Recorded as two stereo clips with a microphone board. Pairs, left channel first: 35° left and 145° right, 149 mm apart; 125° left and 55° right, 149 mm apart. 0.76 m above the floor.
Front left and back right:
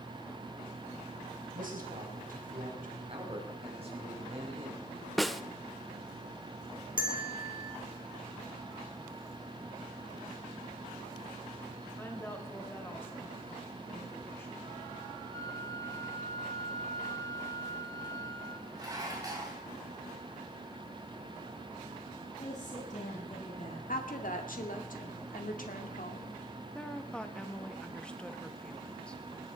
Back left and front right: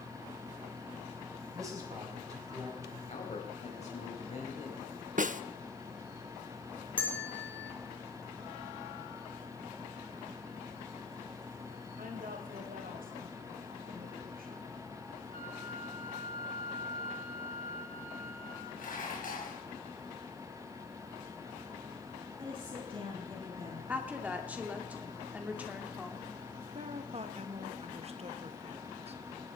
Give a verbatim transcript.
Missus Bob, your Albert has been in. Find out what that also. Please sit down and get back. After that, she left him and returned home. Sarah thought Emily understood her feelings.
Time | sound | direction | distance
1.5 | a man speaking | 125° right | 4 m
3.1 | a man speaking | 165° left | 4.5 m
5.2 | a snare drum | 55° right | 0.6 m
7.0 | a bell | 45° left | 2.5 m
12.0 | a woman speaking | 40° right | 3.5 m
15.3 | a flute | 35° right | 2 m
18.8 | dishes clattering | 150° left | 3.5 m
22.4 | a woman speaking | straight ahead | 7.5 m
23.9 | a woman speaking | 25° left | 2.5 m
26.8 | a woman speaking | 45° right | 1.2 m